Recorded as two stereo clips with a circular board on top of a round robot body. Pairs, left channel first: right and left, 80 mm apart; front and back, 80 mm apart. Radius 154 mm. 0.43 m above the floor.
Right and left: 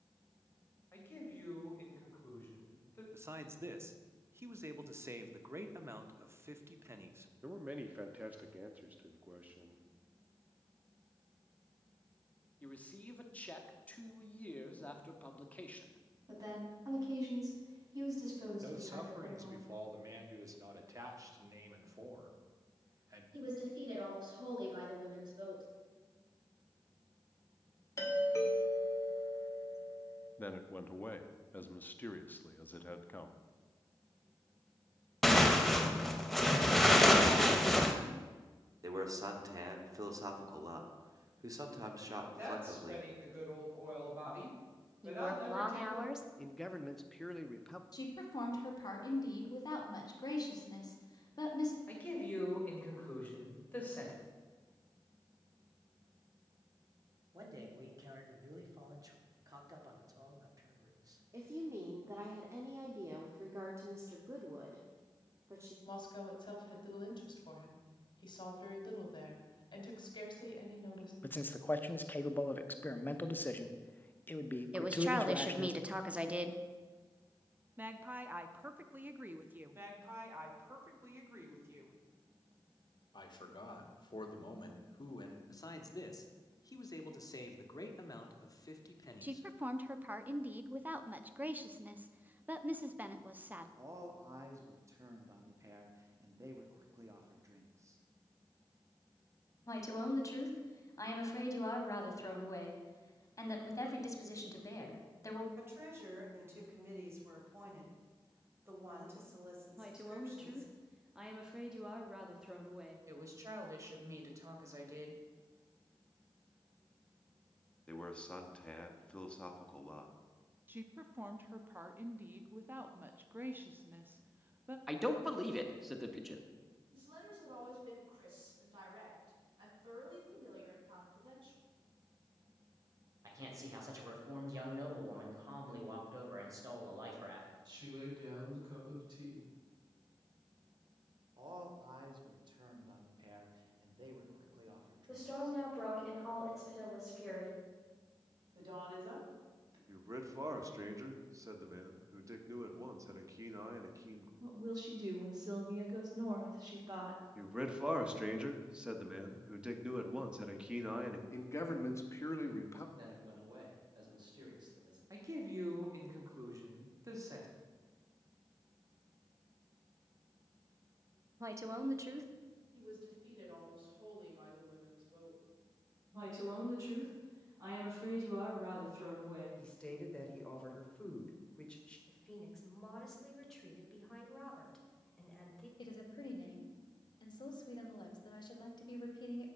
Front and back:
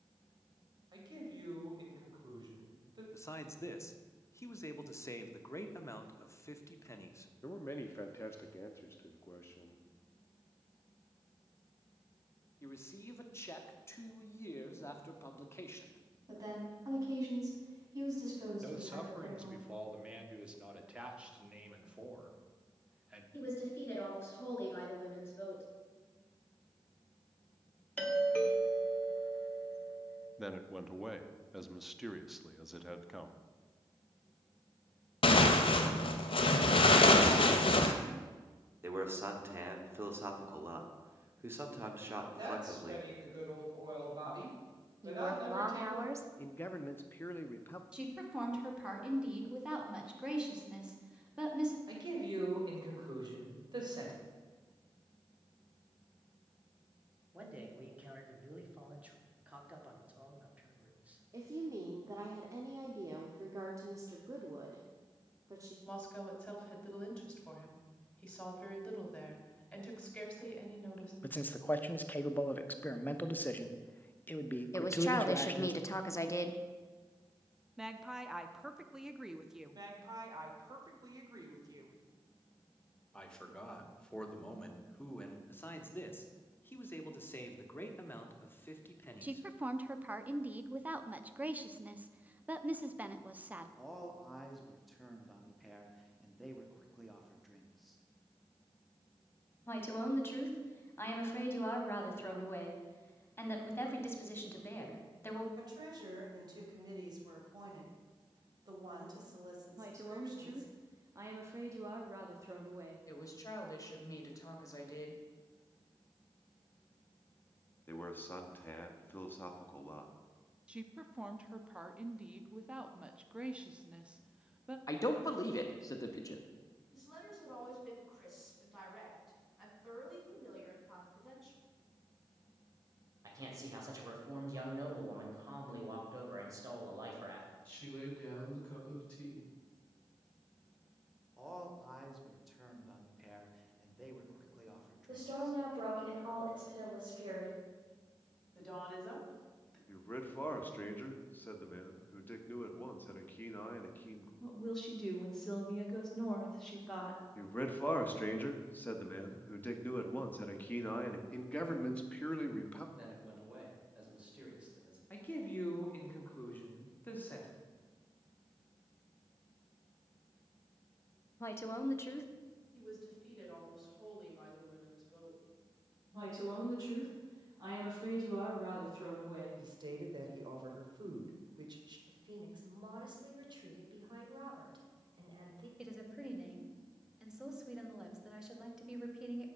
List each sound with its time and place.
0.9 s a man speaking: 155° right, 2.5 m
3.1 s a man speaking: 40° left, 1.0 m
7.4 s a man speaking: 35° left, 0.8 m
12.6 s a man speaking: 30° right, 1.3 m
16.3 s a woman speaking: 135° left, 3.5 m
18.6 s a man speaking: 110° left, 1.6 m
23.3 s a woman speaking: 65° left, 4.5 m
28.0 s a doorbell: 65° right, 1.9 m
30.4 s a man speaking: 95° right, 0.9 m
35.2 s tearing paper: straight ahead, 0.6 m
38.8 s a man speaking: 125° left, 1.4 m
42.4 s a woman speaking: 150° left, 3.5 m
45.0 s a woman speaking: 170° left, 1.2 m
46.4 s a man speaking: 5° right, 0.7 m
47.9 s a woman speaking: 105° right, 2 m
51.9 s a man speaking: 160° right, 2.5 m
57.3 s a man speaking: 115° left, 2 m
61.3 s a woman speaking: 140° left, 1.1 m
65.8 s a woman speaking: 75° right, 2.5 m
71.2 s a man speaking: 45° right, 0.9 m
74.7 s a woman speaking: 25° left, 0.9 m
77.8 s a woman speaking: 105° left, 0.7 m
79.7 s a woman speaking: 145° left, 1.9 m
83.1 s a man speaking: 80° right, 1.5 m
85.5 s a man speaking: 60° right, 1.3 m
89.2 s a woman speaking: 135° left, 0.8 m
93.8 s a man speaking: 90° left, 1.1 m
99.7 s a woman speaking: 55° right, 1.9 m
105.6 s a woman speaking: 150° left, 2.5 m
109.8 s a woman speaking: 165° left, 1.2 m
113.1 s a woman speaking: 45° left, 2 m
117.9 s a man speaking: 30° right, 1.3 m
120.7 s a woman speaking: 120° left, 0.8 m
124.9 s a man speaking: 5° left, 1.0 m
126.9 s a woman speaking: 95° left, 4.5 m
133.2 s a man speaking: 135° left, 2.5 m
137.7 s a woman speaking: 70° left, 3.5 m
141.4 s a man speaking: 95° left, 1.7 m
145.1 s a woman speaking: straight behind, 3 m
148.6 s a woman speaking: 85° left, 3.5 m
149.9 s a man speaking: 60° left, 1.3 m
154.4 s a woman speaking: 85° left, 1.8 m
157.3 s a man speaking: 30° left, 1.2 m
161.3 s a man speaking: 65° right, 1.3 m
162.9 s a man speaking: 105° left, 3 m
165.1 s a man speaking: 60° left, 1.7 m
171.4 s a woman speaking: 50° left, 1.1 m
172.7 s a woman speaking: 90° left, 4 m
176.1 s a woman speaking: 130° left, 4.5 m
179.6 s a woman speaking: 165° right, 2.0 m
182.1 s a woman speaking: 175° right, 2.5 m
185.8 s a woman speaking: 100° right, 1.9 m